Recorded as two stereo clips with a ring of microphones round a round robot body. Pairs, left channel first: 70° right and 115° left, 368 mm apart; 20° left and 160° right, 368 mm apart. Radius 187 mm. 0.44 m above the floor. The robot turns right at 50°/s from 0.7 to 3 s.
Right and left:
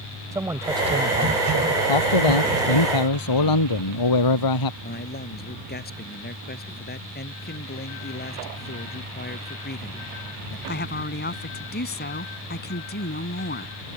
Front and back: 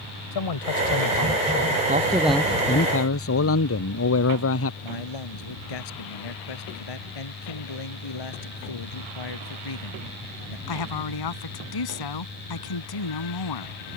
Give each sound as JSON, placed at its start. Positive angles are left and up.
{"t": 0.3, "sound": "a man speaking", "azimuth_deg": 30}
{"t": 1.9, "sound": "a man speaking", "azimuth_deg": -90}
{"t": 4.8, "sound": "a man speaking", "azimuth_deg": 0}
{"t": 10.7, "sound": "a woman speaking", "azimuth_deg": -5}